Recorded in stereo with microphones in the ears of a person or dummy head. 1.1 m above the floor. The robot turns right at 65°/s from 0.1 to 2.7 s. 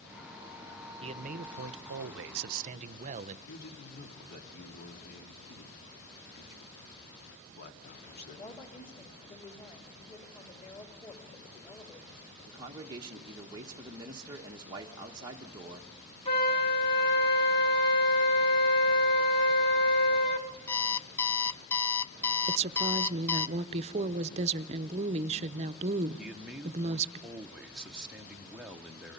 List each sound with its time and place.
1.0 s a man speaking: 150° right, 0.5 m; by 3.4 s 40° right, 0.5 m
3.5 s a man speaking: 50° left (ahead or behind), 2.0 m
8.4 s a woman speaking: 35° left (ahead or behind), 1.8 m
12.5 s a man speaking: 20° right (ahead or behind), 1.1 m
16.2 s a flute: 25° left (ahead or behind), 1.4 m
20.7 s an alarm clock: 10° left (ahead or behind), 0.5 m
22.5 s a woman speaking: 30° right (ahead or behind), 0.6 m
26.2 s a man speaking: 5° right (ahead or behind), 0.9 m